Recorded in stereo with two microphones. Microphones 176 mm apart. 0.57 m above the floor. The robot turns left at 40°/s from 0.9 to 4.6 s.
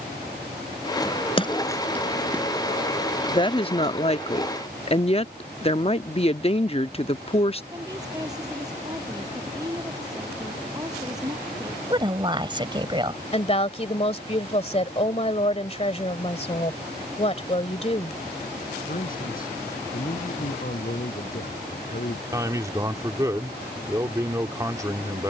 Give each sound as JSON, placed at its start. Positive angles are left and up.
{"t": 1.4, "sound": "a splash", "side_deg": 30}
{"t": 3.3, "sound": "a woman speaking", "azimuth_deg": 130}
{"t": 7.7, "sound": "a woman speaking", "side_deg": -20}
{"t": 11.9, "sound": "a woman speaking", "side_deg": -25}
{"t": 13.3, "sound": "a woman speaking", "side_deg": 35}
{"t": 18.9, "sound": "a man speaking", "side_deg": 50}
{"t": 22.3, "sound": "a man speaking", "side_deg": -20}